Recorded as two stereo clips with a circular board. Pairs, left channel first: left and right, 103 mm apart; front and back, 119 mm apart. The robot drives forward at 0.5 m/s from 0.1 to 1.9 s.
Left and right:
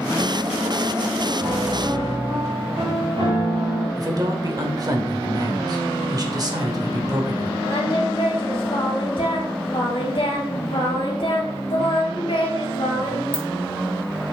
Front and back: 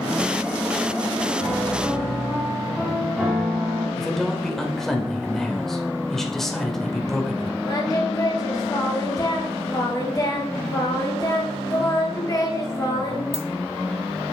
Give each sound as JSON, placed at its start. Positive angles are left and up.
{"t": 1.4, "sound": "a piano", "azimuth_deg": -95, "distance_m": 2.5}
{"t": 4.0, "sound": "a man speaking", "azimuth_deg": -85, "distance_m": 1.4}
{"t": 7.6, "sound": "singing", "azimuth_deg": 60, "distance_m": 1.9}
{"t": 13.3, "sound": "a dropped coin", "azimuth_deg": 170, "distance_m": 1.1}